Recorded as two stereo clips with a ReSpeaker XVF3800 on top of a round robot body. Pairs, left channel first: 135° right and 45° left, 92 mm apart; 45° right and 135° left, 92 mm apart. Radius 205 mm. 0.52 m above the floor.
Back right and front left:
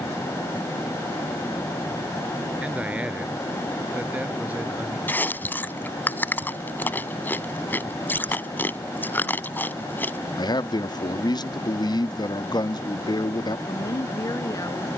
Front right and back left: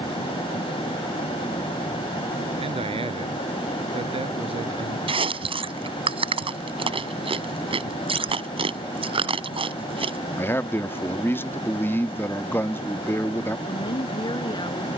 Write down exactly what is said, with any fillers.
Renda aérea pretende fazer I have therefore reason to believe that our guns will bear without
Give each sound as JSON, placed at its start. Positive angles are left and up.
{"t": 2.6, "sound": "a man speaking", "azimuth_deg": 120}
{"t": 5.1, "sound": "chewing", "azimuth_deg": 155}
{"t": 10.4, "sound": "a man speaking", "azimuth_deg": -105}
{"t": 13.7, "sound": "a woman speaking", "azimuth_deg": -85}